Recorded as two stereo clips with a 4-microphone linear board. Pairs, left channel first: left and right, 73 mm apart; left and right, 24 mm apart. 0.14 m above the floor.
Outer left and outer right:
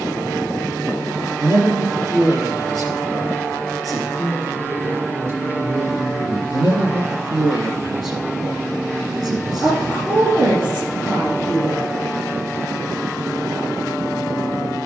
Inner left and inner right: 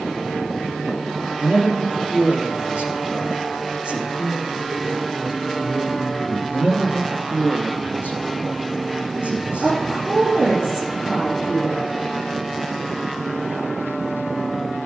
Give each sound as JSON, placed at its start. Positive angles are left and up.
{"t": 1.4, "sound": "a man speaking", "side_deg": -55, "distance_m": 3.5}
{"t": 4.2, "sound": "a man speaking", "side_deg": -35, "distance_m": 1.9}
{"t": 6.5, "sound": "a man speaking", "side_deg": -65, "distance_m": 3.0}
{"t": 9.6, "sound": "a woman speaking", "side_deg": -35, "distance_m": 2.5}